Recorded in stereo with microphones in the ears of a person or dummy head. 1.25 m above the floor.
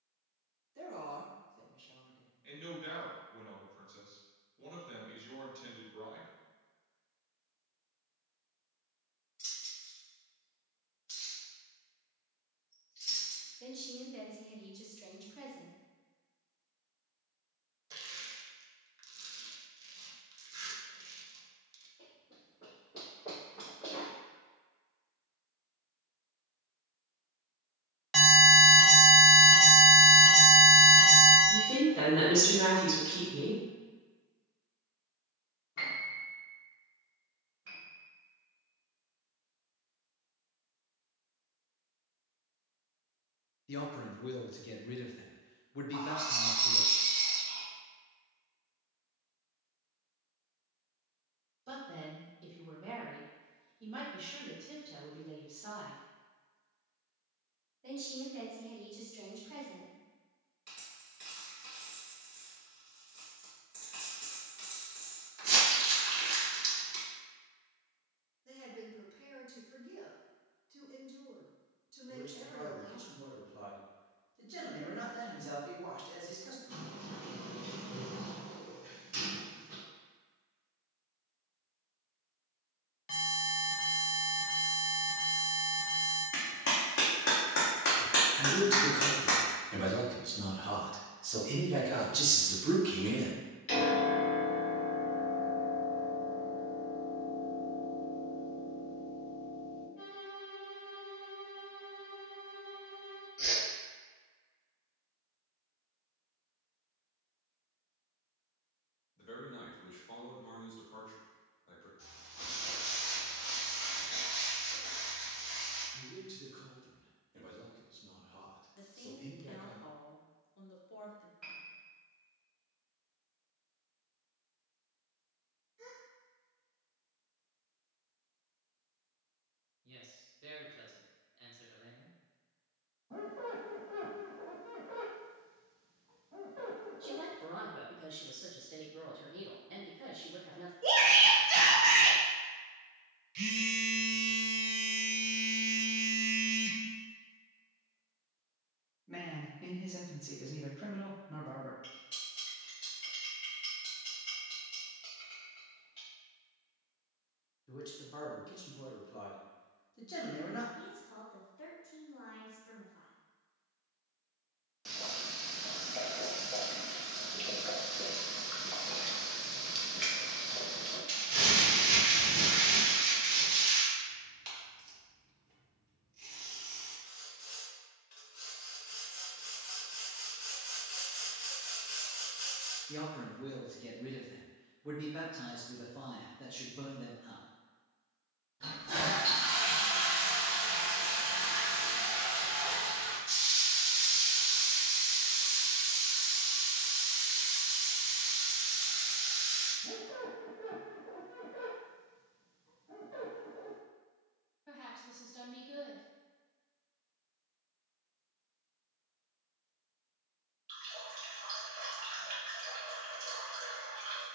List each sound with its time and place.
0.8 s a woman speaking: 65° right (ahead or behind), 1.5 m
2.4 s a man speaking: 65° right (ahead or behind), 1.5 m
9.4 s keys jangling: 15° left (ahead or behind), 1.1 m
13.6 s a woman speaking: 5° left (ahead or behind), 0.9 m
17.9 s crushing: 15° right (ahead or behind), 0.5 m
22.0 s running footsteps: 15° right (ahead or behind), 1.3 m; by 24.1 s 10° left (ahead or behind), 1.6 m
28.1 s an alarm: 5° left (ahead or behind), 0.8 m
31.5 s a woman speaking: 35° right (ahead or behind), 1.2 m
35.8 s a piano: 60° left (ahead or behind), 0.9 m
37.6 s a piano: 70° right (ahead or behind), 1.0 m
43.7 s a man speaking: 60° left (ahead or behind), 0.5 m
45.9 s a bird: 25° right (ahead or behind), 1.0 m
51.7 s a woman speaking: 35° right (ahead or behind), 1.1 m
57.8 s a woman speaking: 30° right (ahead or behind), 1.2 m
60.7 s a dropped coin: 40° right (ahead or behind), 1.4 m
65.4 s crumpling: 70° right (ahead or behind), 1.5 m
68.5 s a woman speaking: 55° right (ahead or behind), 1.1 m
72.1 s a man speaking: 50° right (ahead or behind), 1.4 m
76.7 s a sliding door: 45° right (ahead or behind), 1.0 m
83.1 s an alarm: 35° left (ahead or behind), 0.5 m
86.3 s a clap: 60° left (ahead or behind), 0.7 m
88.4 s a man speaking: 60° right (ahead or behind), 1.7 m
93.7 s a piano: 35° left (ahead or behind), 0.8 m
100.0 s a violin: 65° left (ahead or behind), 1.0 m
103.4 s a whoosh: 50° left (ahead or behind), 1.1 m
109.2 s a man speaking: 40° left (ahead or behind), 0.9 m
112.0 s crumpling: 60° left (ahead or behind), 0.8 m
115.9 s a man speaking: 45° right (ahead or behind), 0.9 m
118.8 s a woman speaking: 65° left (ahead or behind), 0.7 m
121.4 s a piano: centre (ahead or behind), 0.7 m
125.8 s a gasp: 25° right (ahead or behind), 1.1 m
129.8 s a man speaking: 80° right, 1.1 m
133.1 s a squeak: 30° right (ahead or behind), 1.8 m
137.0 s a woman speaking: 70° right (ahead or behind), 0.7 m
140.8 s a shout: 40° right (ahead or behind), 0.6 m
143.3 s a phone buzzing: 55° right (ahead or behind), 0.6 m
149.1 s a man speaking: 5° left (ahead or behind), 0.6 m
151.8 s cutlery clinking: 30° left (ahead or behind), 1.0 m
157.7 s a man speaking: 25° left (ahead or behind), 0.8 m
160.8 s a woman speaking: 70° left (ahead or behind), 0.6 m
164.8 s boiling: centre (ahead or behind), 0.7 m
171.1 s crumpling: 45° right (ahead or behind), 1.2 m
174.1 s tearing paper: 55° right (ahead or behind), 1.2 m
177.1 s sawing: 45° left (ahead or behind), 0.6 m
182.9 s a man speaking: 5° right (ahead or behind), 0.7 m
188.6 s a toilet flushing: 25° right (ahead or behind), 1.3 m
193.3 s frying: 5° right (ahead or behind), 1.2 m
199.8 s a squeak: 15° right (ahead or behind), 1.7 m
204.7 s a woman speaking: 5° left (ahead or behind), 1.5 m
210.7 s a running tap: 50° right (ahead or behind), 1.4 m